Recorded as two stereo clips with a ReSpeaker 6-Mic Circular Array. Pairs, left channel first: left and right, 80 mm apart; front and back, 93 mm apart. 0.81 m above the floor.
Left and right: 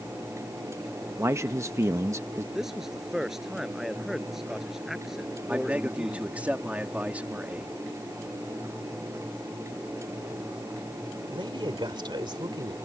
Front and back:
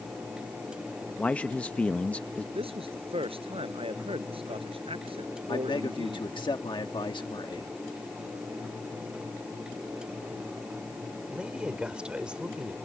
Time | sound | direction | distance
1.2 | a man speaking | 70° right | ?
2.5 | a man speaking | 175° right | ?
5.5 | a man speaking | 20° right | ?
11.3 | a woman speaking | 100° right | ?